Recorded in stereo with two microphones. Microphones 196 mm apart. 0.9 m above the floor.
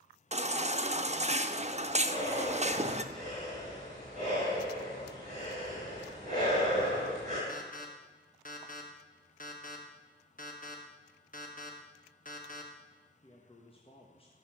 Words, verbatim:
The echo is false.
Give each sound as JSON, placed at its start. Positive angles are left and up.
{"t": 0.3, "sound": "a baby crying", "side_deg": -35, "distance_m": 0.5}
{"t": 2.0, "sound": "breathing", "side_deg": -35, "distance_m": 6.5}
{"t": 7.5, "sound": "an alarm", "side_deg": 45, "distance_m": 1.3}
{"t": 13.2, "sound": "a man speaking", "side_deg": 30, "distance_m": 1.1}